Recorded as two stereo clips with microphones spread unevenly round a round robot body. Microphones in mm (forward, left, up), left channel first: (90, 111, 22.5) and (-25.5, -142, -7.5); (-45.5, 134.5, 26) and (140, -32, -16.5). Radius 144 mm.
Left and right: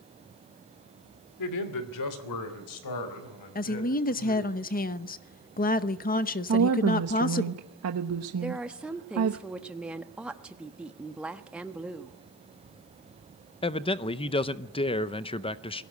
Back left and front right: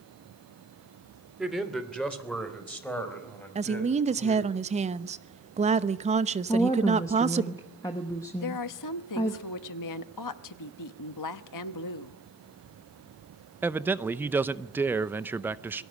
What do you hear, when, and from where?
1.4 s a man speaking: 45° left, 2.5 m; by 4.5 s 60° left, 6.5 m
3.5 s a woman speaking: 5° left, 0.9 m
6.5 s a woman speaking: 140° right, 0.9 m
8.4 s a woman speaking: 160° left, 1.0 m
13.6 s a man speaking: 5° left, 0.6 m